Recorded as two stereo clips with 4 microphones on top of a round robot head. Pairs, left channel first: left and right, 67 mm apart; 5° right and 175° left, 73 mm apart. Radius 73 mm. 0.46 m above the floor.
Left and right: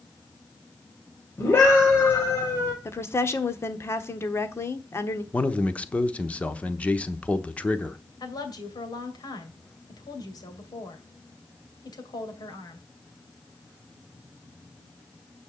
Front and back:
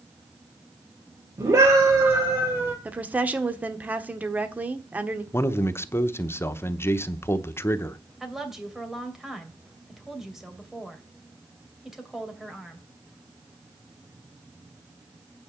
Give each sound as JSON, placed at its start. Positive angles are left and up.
{"t": 1.4, "sound": "a scream", "azimuth_deg": 140, "distance_m": 2.5}
{"t": 2.9, "sound": "a woman speaking", "azimuth_deg": 115, "distance_m": 1.4}
{"t": 5.3, "sound": "a man speaking", "azimuth_deg": 30, "distance_m": 0.9}
{"t": 8.2, "sound": "a woman speaking", "azimuth_deg": 90, "distance_m": 2.5}